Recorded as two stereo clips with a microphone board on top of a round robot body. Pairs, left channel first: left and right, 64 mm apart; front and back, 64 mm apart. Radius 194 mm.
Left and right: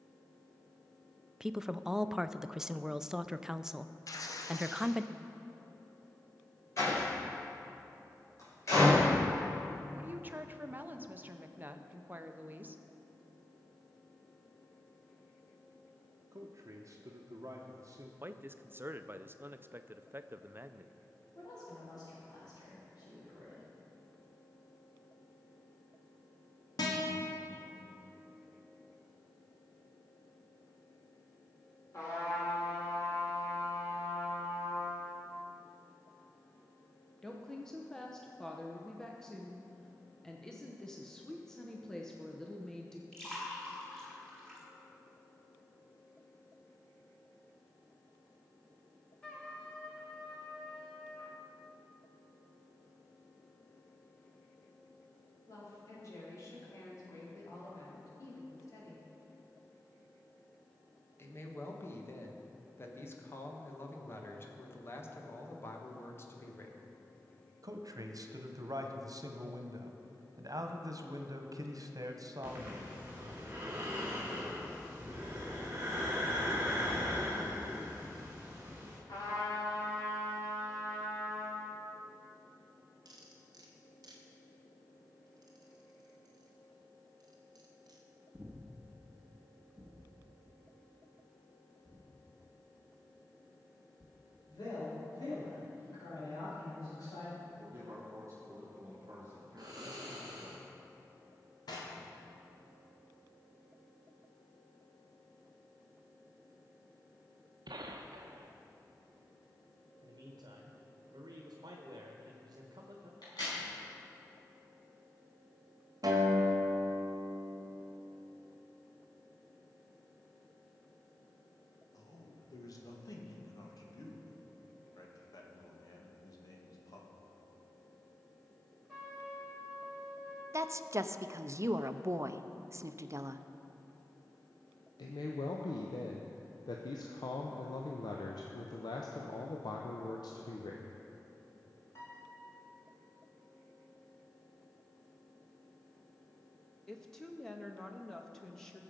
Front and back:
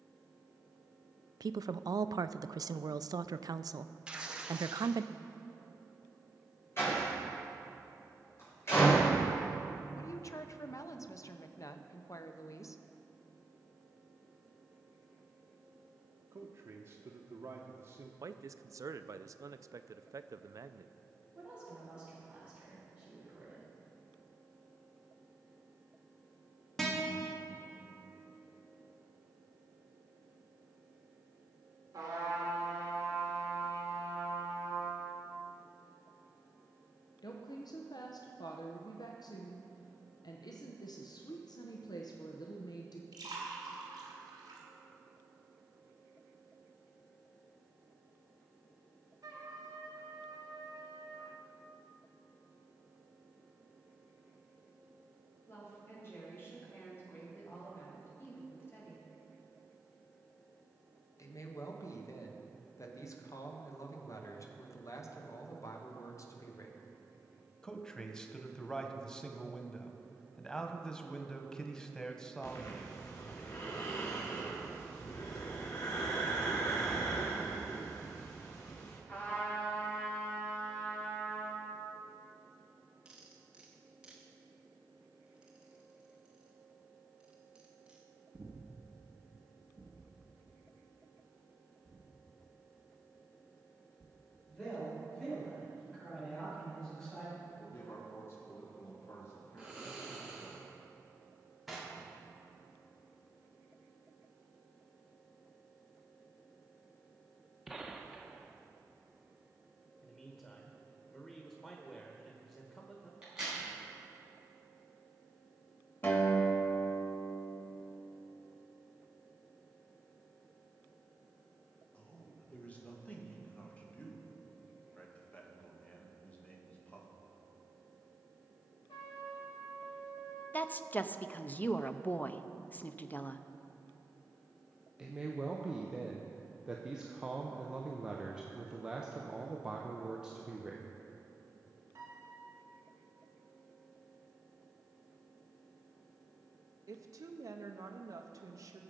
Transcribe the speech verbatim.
People from all parts of the Christian world sought her counsel, and her convent... What do you charge for melons, Mister McNutt? Inquired Louise. Coat train stood at the right of the sink. Quite disconcerted by this unexpected effect of the magnet. What else but a mustard plaster? She retorted. Don't clean so fast. Father will be back soon. And isn't this a sweet sunny place for a little maid to... Fluff and Jerry shook hands gravely all around, even with Teddy. It may well be, then, that these calm and loving letters were the last of all the Bible words to be written. Coat train stood at the right of the single window, and out of this window Kitty stared solemnly. Vil, Vil, he cried out in his excitement. Forgive our court's political and partisan character. In the meantime, Marie was quite aware that it was incumbent upon... Oh, there is nothing he cannot do, cried the fat little man whose name was Puff. That's just because you are a boy, sniffed Adela. It may well be, then, that these calm and loving letters were the last of all the Bible words to be written. If two men are not enough to ensure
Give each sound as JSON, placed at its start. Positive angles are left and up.
{"t": 1.4, "sound": "a woman speaking", "azimuth_deg": -170, "distance_m": 0.5}
{"t": 4.1, "sound": "tearing paper", "azimuth_deg": 105, "distance_m": 1.2}
{"t": 6.8, "sound": "a door slam", "azimuth_deg": 50, "distance_m": 5.0}
{"t": 10.0, "sound": "a woman speaking", "azimuth_deg": -30, "distance_m": 0.9}
{"t": 16.3, "sound": "a man speaking", "azimuth_deg": -135, "distance_m": 0.7}
{"t": 18.2, "sound": "a man speaking", "azimuth_deg": -145, "distance_m": 0.5}
{"t": 21.4, "sound": "a woman speaking", "azimuth_deg": 105, "distance_m": 4.0}
{"t": 26.8, "sound": "a guitar", "azimuth_deg": 85, "distance_m": 1.7}
{"t": 31.9, "sound": "a trumpet", "azimuth_deg": 140, "distance_m": 2.5}
{"t": 37.2, "sound": "a woman speaking", "azimuth_deg": 10, "distance_m": 0.9}
{"t": 43.1, "sound": "a splash", "azimuth_deg": 170, "distance_m": 1.3}
{"t": 49.2, "sound": "a trumpet", "azimuth_deg": 165, "distance_m": 2.0}
{"t": 55.5, "sound": "a woman speaking", "azimuth_deg": 55, "distance_m": 4.0}
{"t": 61.2, "sound": "a man speaking", "azimuth_deg": 40, "distance_m": 1.5}
{"t": 67.6, "sound": "a man speaking", "azimuth_deg": -80, "distance_m": 1.4}
{"t": 72.4, "sound": "breathing", "azimuth_deg": -30, "distance_m": 2.5}
{"t": 79.1, "sound": "a trumpet", "azimuth_deg": 70, "distance_m": 3.5}
{"t": 83.0, "sound": "cutlery clinking", "azimuth_deg": -100, "distance_m": 0.5}
{"t": 88.3, "sound": "breathing", "azimuth_deg": -155, "distance_m": 0.6}
{"t": 94.5, "sound": "a man speaking", "azimuth_deg": 80, "distance_m": 5.0}
{"t": 97.5, "sound": "a man speaking", "azimuth_deg": -45, "distance_m": 2.5}
{"t": 99.6, "sound": "snoring", "azimuth_deg": -100, "distance_m": 0.7}
{"t": 101.7, "sound": "knocking", "azimuth_deg": 90, "distance_m": 1.7}
{"t": 107.7, "sound": "a gunshot", "azimuth_deg": -95, "distance_m": 0.6}
{"t": 110.0, "sound": "a man speaking", "azimuth_deg": -75, "distance_m": 1.1}
{"t": 113.2, "sound": "a crack", "azimuth_deg": 100, "distance_m": 5.0}
{"t": 116.0, "sound": "a guitar", "azimuth_deg": -55, "distance_m": 1.6}
{"t": 121.9, "sound": "a man speaking", "azimuth_deg": 70, "distance_m": 2.0}
{"t": 128.9, "sound": "a trumpet", "azimuth_deg": -5, "distance_m": 0.9}
{"t": 130.5, "sound": "a woman speaking", "azimuth_deg": -60, "distance_m": 0.7}
{"t": 135.0, "sound": "a man speaking", "azimuth_deg": 100, "distance_m": 0.7}
{"t": 141.9, "sound": "a piano", "azimuth_deg": 135, "distance_m": 2.0}
{"t": 146.9, "sound": "a woman speaking", "azimuth_deg": 170, "distance_m": 0.9}